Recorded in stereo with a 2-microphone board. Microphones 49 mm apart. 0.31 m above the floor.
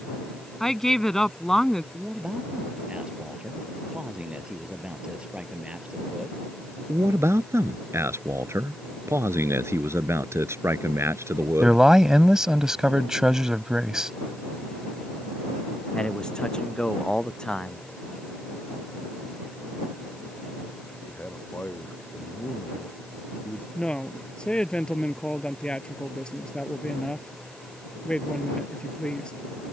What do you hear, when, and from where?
0.6 s a woman speaking: 10° left (ahead or behind)
1.9 s a man speaking: 20° right (ahead or behind)
6.9 s a man speaking: 65° right (ahead or behind)
11.6 s a man speaking: 10° right (ahead or behind)
15.9 s a man speaking: 15° left (ahead or behind)
21.1 s a man speaking: 35° left (ahead or behind)
23.8 s a woman speaking: 15° left (ahead or behind)